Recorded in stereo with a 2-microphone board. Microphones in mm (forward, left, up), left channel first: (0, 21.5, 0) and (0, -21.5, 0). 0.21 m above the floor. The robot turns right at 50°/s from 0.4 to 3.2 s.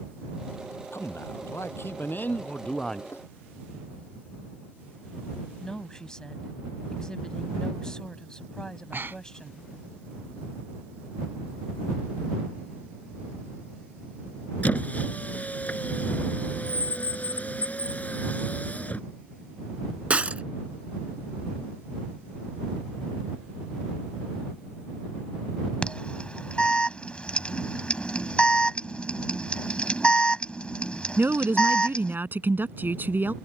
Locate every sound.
0.9 s a man speaking: 70° left; by 3.0 s 175° left
3.1 s a snare drum: 65° left (ahead or behind); by 3.3 s 70° left (ahead or behind)
5.6 s a woman speaking: 15° left (ahead or behind)
8.9 s breathing: 55° right (ahead or behind)
14.6 s a squeak: 35° left (ahead or behind)
20.1 s breaking glass: 30° right (ahead or behind)
25.8 s an alarm: 25° left (ahead or behind)
31.2 s a woman speaking: 50° right (ahead or behind)